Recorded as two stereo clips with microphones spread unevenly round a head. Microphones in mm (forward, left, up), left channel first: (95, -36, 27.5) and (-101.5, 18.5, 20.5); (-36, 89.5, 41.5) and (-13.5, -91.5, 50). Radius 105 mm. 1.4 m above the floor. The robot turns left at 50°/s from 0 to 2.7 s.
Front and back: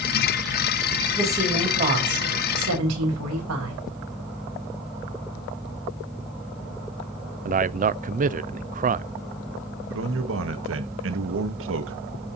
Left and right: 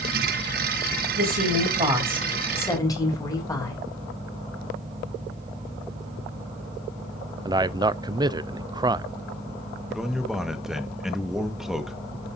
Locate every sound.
1.2 s a woman speaking: 115° right, 6 m; by 3.8 s 170° left, 6 m
7.5 s a man speaking: 150° right, 0.6 m
9.9 s a man speaking: 170° right, 1.9 m